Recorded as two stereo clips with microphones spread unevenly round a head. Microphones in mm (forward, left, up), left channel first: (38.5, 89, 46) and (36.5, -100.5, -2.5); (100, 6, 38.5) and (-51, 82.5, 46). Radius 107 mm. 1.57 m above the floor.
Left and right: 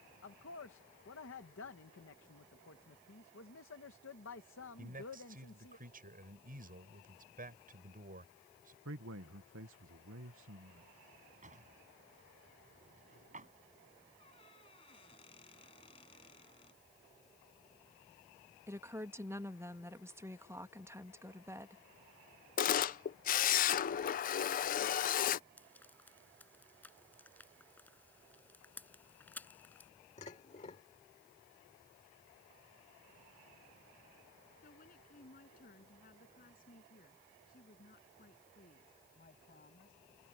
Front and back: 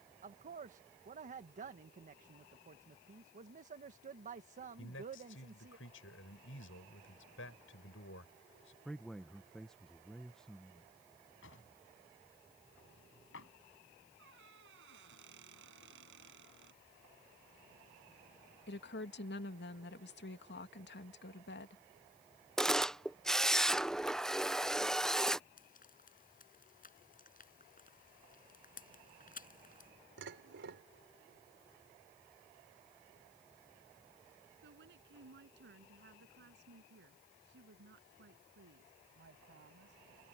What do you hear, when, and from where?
0.2 s a man speaking: 110° left
4.8 s a man speaking: 45° right
8.8 s a man speaking: 115° right
11.4 s a drawer: 40° right
14.2 s a squeak: 155° left
18.7 s a woman speaking: 10° right
22.6 s a camera shutter: 60° left
25.6 s frying: 10° left
30.2 s dishes clattering: 145° left
34.6 s a woman speaking: 140° left
39.1 s a woman speaking: 140° left